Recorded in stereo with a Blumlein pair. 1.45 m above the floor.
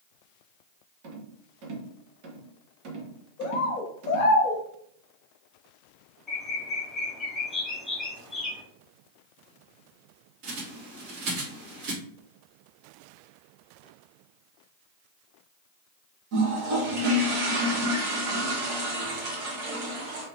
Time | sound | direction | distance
1.0 | a rattle | 45° right | 1.0 m
3.4 | a bird | 45° left | 0.7 m
6.3 | a bird | 15° left | 0.9 m
10.4 | a bird | 40° right | 1.5 m
16.3 | a toilet flushing | 45° right | 1.3 m